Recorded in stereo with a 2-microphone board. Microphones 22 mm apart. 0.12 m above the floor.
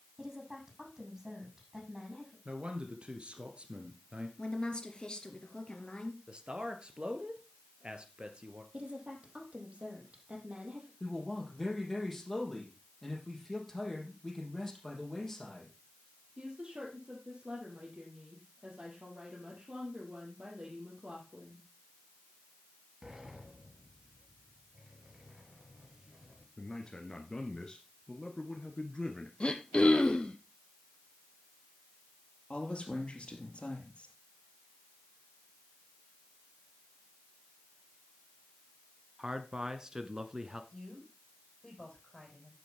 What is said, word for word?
It is a fact often observed that men have... No wonder the two Scotsmen, eh? When the monster fished with hook and line. The star exploded? Asked Betsy Water. It is a fact often observed that men have... We will walk very, very slowly, and if we feel tired, we can rest by the wayside. Use the shortness of this letter, my dear niece, as I shall write a much longer one by Lady Maclaughlin. The night had not done this, the leper would have been driven. All of us were interested in science. Hard by stood lovely Helen. You? We both cried in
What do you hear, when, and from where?
0.2 s a woman speaking: 25° right (ahead or behind), 7 m
2.5 s a man speaking: 50° right (ahead or behind), 1.7 m
4.4 s a woman speaking: 45° left (ahead or behind), 2.5 m
6.3 s a man speaking: 40° right (ahead or behind), 1.8 m
8.7 s a woman speaking: 55° right (ahead or behind), 4 m
11.0 s a man speaking: 15° left (ahead or behind), 4.5 m
16.4 s a woman speaking: 45° right (ahead or behind), 3 m
23.0 s a sliding door: 30° right (ahead or behind), 2.5 m
26.6 s a man speaking: 40° left (ahead or behind), 1.3 m
29.4 s throat clearing: 50° left (ahead or behind), 1.5 m
32.5 s a woman speaking: 65° left (ahead or behind), 3 m
39.2 s a man speaking: 20° right (ahead or behind), 1.1 m
40.7 s a woman speaking: 35° left (ahead or behind), 6.5 m